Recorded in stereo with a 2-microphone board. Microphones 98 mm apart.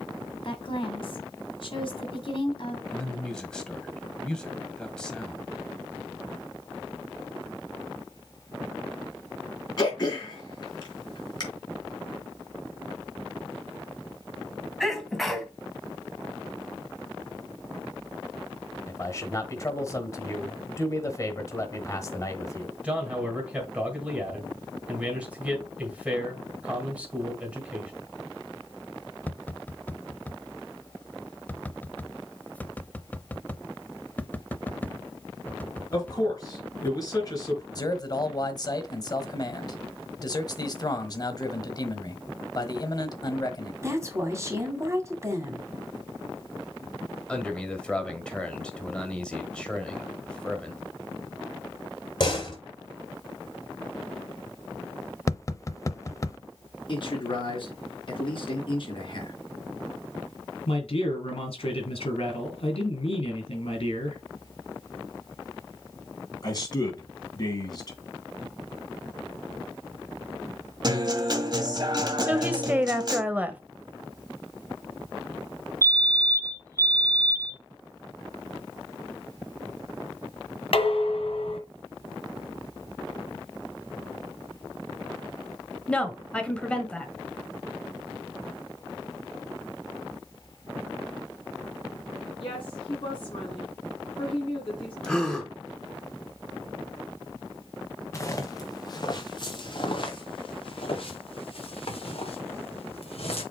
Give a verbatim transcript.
That glance shows the beginning of... And then the music started. Music without sound. I should not be troublesome to you, do me the favor to let me pass the night with you. John, however, kept doggedly at it, and managed to get a fair, common school education. Of course, it was such a surprise. Observes at all wide sight and self-command. Deserts these throngs now driven to demonry by the imminent unreckoning. That's why she invited them. Under me, the throbbing turned to an uneasy churning of ferment. It should rise at least an inch and a half. My dear, remonstrated Mister Rattle, I didn't mean anything, my dear. I stood, dazed. So he stayed after I left. No, I can prevent that. Yes, he was smiling, for he knew that these...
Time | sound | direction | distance
0.4 | a woman speaking | 55° left (ahead or behind) | 2 m
2.9 | a man speaking | 5° left (ahead or behind) | 1.7 m
9.8 | throat clearing | 45° left (ahead or behind) | 3.5 m
14.8 | a sneeze | centre (ahead or behind) | 2.0 m
18.9 | a man speaking | 30° left (ahead or behind) | 1.2 m
22.8 | a man speaking | 10° right (ahead or behind) | 2.5 m
29.3 | tapping | 15° left (ahead or behind) | 0.5 m
35.9 | a man speaking | 35° left (ahead or behind) | 4 m
37.8 | a man speaking | 40° left (ahead or behind) | 1.2 m
43.8 | a woman speaking | 30° right (ahead or behind) | 2 m
47.3 | a man speaking | 10° left (ahead or behind) | 1.2 m
52.2 | a door slam | 50° left (ahead or behind) | 5 m
55.3 | tapping | 30° left (ahead or behind) | 0.5 m
56.9 | a man speaking | 50° left (ahead or behind) | 3.5 m
60.7 | a man speaking | 65° left (ahead or behind) | 3 m
66.4 | a man speaking | 40° left (ahead or behind) | 4.5 m
70.8 | a guitar | 45° right (ahead or behind) | 1.1 m
72.2 | a woman speaking | 15° right (ahead or behind) | 0.9 m
75.8 | a fire alarm | 30° right (ahead or behind) | 3 m
80.7 | dishes clattering | 65° left (ahead or behind) | 1.9 m
85.9 | a woman speaking | 10° left (ahead or behind) | 1.5 m
92.4 | a woman speaking | 55° left (ahead or behind) | 2.5 m
95.0 | a gasp | 10° left (ahead or behind) | 2 m
98.1 | footsteps | 30° left (ahead or behind) | 1.4 m